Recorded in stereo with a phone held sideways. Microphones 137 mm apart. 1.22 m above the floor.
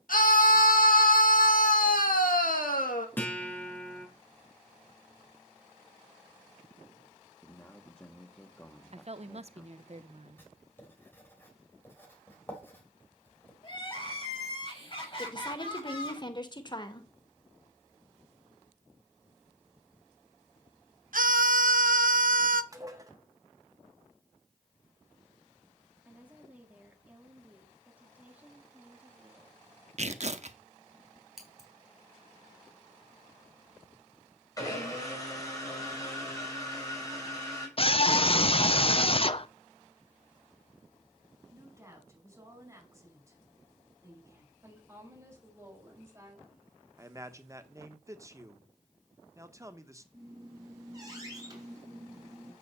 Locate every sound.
0.1 s a scream: 80° left, 2.5 m
3.2 s a guitar: 15° left (ahead or behind), 4 m
7.4 s a man speaking: 15° left (ahead or behind), 0.9 m
8.9 s a woman speaking: 50° right (ahead or behind), 0.7 m
10.4 s writing: 15° left (ahead or behind), 3 m
13.6 s crying: 35° left (ahead or behind), 7 m
15.2 s a woman speaking: 35° left (ahead or behind), 1.3 m
21.1 s a scream: 80° right, 1.0 m
22.7 s dishes clattering: 25° right (ahead or behind), 1.4 m
26.1 s a woman speaking: 10° right (ahead or behind), 2.5 m
30.0 s tearing paper: 55° right (ahead or behind), 0.9 m
31.4 s scissors: 5° right (ahead or behind), 3 m
34.6 s a blender: 25° left (ahead or behind), 6.5 m
37.8 s a scream: 40° left (ahead or behind), 0.7 m
41.5 s a woman speaking: 20° right (ahead or behind), 5 m
44.6 s a woman speaking: 20° right (ahead or behind), 5.5 m
47.0 s a man speaking: 20° right (ahead or behind), 1.0 m
50.1 s a squeak: 30° right (ahead or behind), 3 m